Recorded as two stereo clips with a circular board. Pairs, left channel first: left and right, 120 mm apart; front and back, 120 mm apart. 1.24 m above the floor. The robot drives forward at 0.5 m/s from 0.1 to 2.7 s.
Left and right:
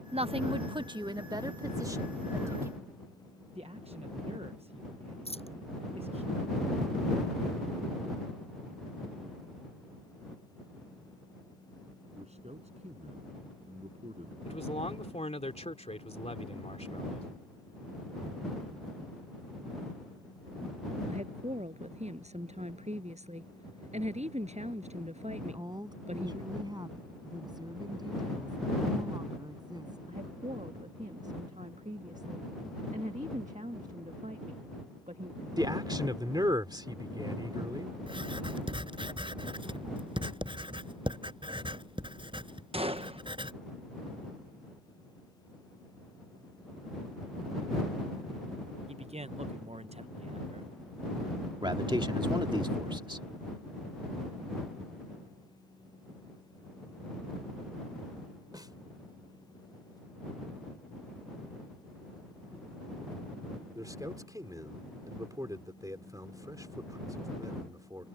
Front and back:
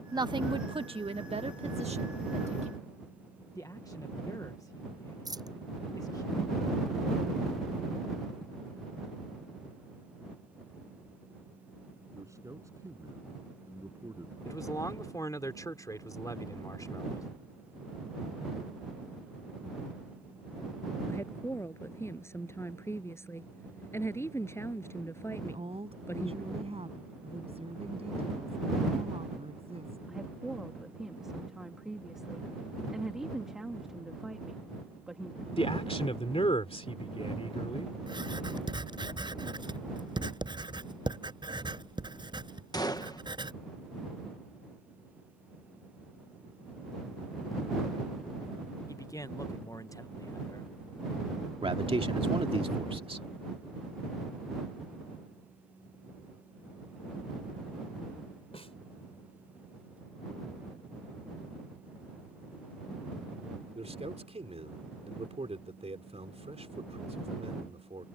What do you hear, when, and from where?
0.1 s a woman speaking: 125° right; by 2.7 s 155° right
3.5 s a man speaking: 60° right
5.2 s a dropped coin: 125° left
12.2 s a man speaking: 115° right
14.4 s a man speaking: 60° left
21.1 s a woman speaking: 70° right
25.4 s a woman speaking: 145° right
30.1 s a woman speaking: 95° right
35.6 s a man speaking: 35° right
38.1 s writing: 130° right
42.7 s a gunshot: 55° right
48.9 s a man speaking: 60° right
51.6 s a man speaking: 140° right
58.5 s a snare drum: 35° right
63.8 s a man speaking: 150° right